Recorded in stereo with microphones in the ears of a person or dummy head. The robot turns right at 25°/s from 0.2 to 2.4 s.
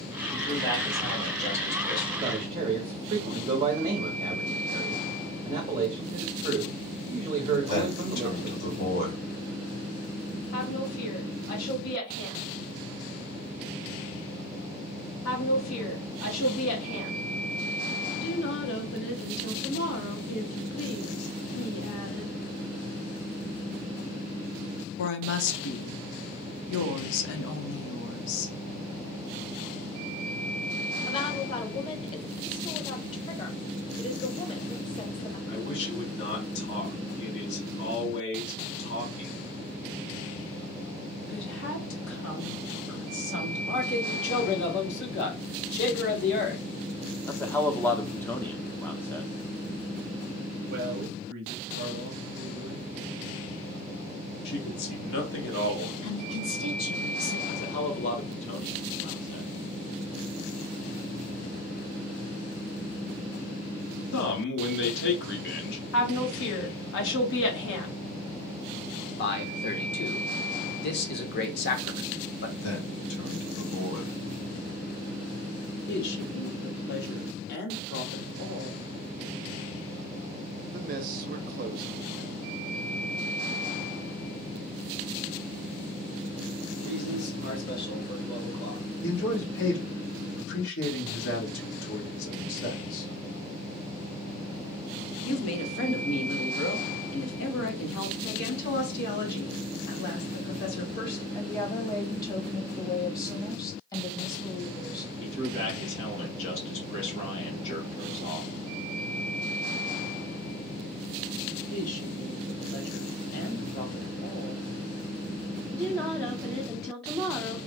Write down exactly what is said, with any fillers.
Usually that is how adjustments for Scottish Terriers frequently go by the name of Aberdeen Terrier. An appellation, it is true, usually heard only from the lips of the boy. Have no fear, I shall be at hand. Have no fear, I shall be at hand. Do not open it until tomorrow, if you please, he added. For I must be yours and only yours. A man without a woman is a pistol without a trigger. It is the woman who sends the man. I wish it would not talk. It is always talking. It had to come from some market children of Umsuka, shaker of the earth. That's a hell of a lot of plutonium, Ron said. Well, breathed Karloff. She could see nothing at all. And the constituents. That's a hell of a lot of plutonium, Ron said. Some, when they take revenge. Have no fear, I shall be at hand. five thirty-two. This is a great sacrament, but then turn to the Lord. It should be the pleasure and profit of all. The mists were closing. Reasons are special for twelve o'clock. He enjoys Pedro, appreciating his attitude toward his own sex. You've made a friend of me, little girl, and if ever I can help, again to osteology. At last, the professor first, and the other lady token of the way of sinners and of misbelievers. He threw back his helmet just as Chris Ryan jerked hers off. It should be the pleasure and profit of all. Do not open it until tomorrow.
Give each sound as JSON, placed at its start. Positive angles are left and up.
{"t": 0.3, "sound": "a man speaking", "azimuth_deg": 15, "distance_m": 2.0}
{"t": 2.2, "sound": "a man speaking", "side_deg": -30, "distance_m": 0.6}
{"t": 7.6, "sound": "a man speaking", "side_deg": 65, "distance_m": 2.5}
{"t": 10.5, "sound": "a woman speaking", "side_deg": 60, "distance_m": 1.9}
{"t": 15.2, "sound": "a woman speaking", "side_deg": 85, "distance_m": 1.0}
{"t": 18.1, "sound": "a woman speaking", "side_deg": 70, "distance_m": 1.0}
{"t": 25.0, "sound": "a woman speaking", "side_deg": 55, "distance_m": 0.6}
{"t": 31.1, "sound": "a woman speaking", "side_deg": 35, "distance_m": 0.9}
{"t": 35.5, "sound": "a man speaking", "side_deg": 70, "distance_m": 2.5}
{"t": 41.3, "sound": "a woman speaking", "side_deg": 75, "distance_m": 1.5}
{"t": 43.7, "sound": "a man speaking", "side_deg": 75, "distance_m": 1.5}
{"t": 47.3, "sound": "a man speaking", "side_deg": 5, "distance_m": 0.6}
{"t": 50.7, "sound": "a man speaking", "side_deg": -60, "distance_m": 0.7}
{"t": 54.5, "sound": "a man speaking", "side_deg": 65, "distance_m": 1.1}
{"t": 56.0, "sound": "a woman speaking", "side_deg": 80, "distance_m": 1.4}
{"t": 57.5, "sound": "a man speaking", "side_deg": 50, "distance_m": 1.0}
{"t": 64.1, "sound": "a man speaking", "side_deg": 65, "distance_m": 1.4}
{"t": 65.9, "sound": "a woman speaking", "side_deg": 75, "distance_m": 1.1}
{"t": 69.2, "sound": "a man speaking", "side_deg": 45, "distance_m": 0.7}
{"t": 72.6, "sound": "a man speaking", "side_deg": 70, "distance_m": 1.3}
{"t": 75.9, "sound": "a woman speaking", "side_deg": 65, "distance_m": 1.4}
{"t": 80.7, "sound": "a man speaking", "side_deg": -45, "distance_m": 0.7}
{"t": 86.8, "sound": "a man speaking", "side_deg": 65, "distance_m": 1.9}
{"t": 89.0, "sound": "a man speaking", "side_deg": 80, "distance_m": 1.5}
{"t": 95.2, "sound": "a woman speaking", "side_deg": 70, "distance_m": 1.1}
{"t": 98.2, "sound": "a woman speaking", "side_deg": 65, "distance_m": 1.5}
{"t": 101.3, "sound": "a woman speaking", "side_deg": 25, "distance_m": 0.9}
{"t": 105.2, "sound": "a man speaking", "side_deg": 50, "distance_m": 2.5}
{"t": 111.7, "sound": "a woman speaking", "side_deg": 50, "distance_m": 1.6}
{"t": 115.7, "sound": "a woman speaking", "side_deg": -5, "distance_m": 0.6}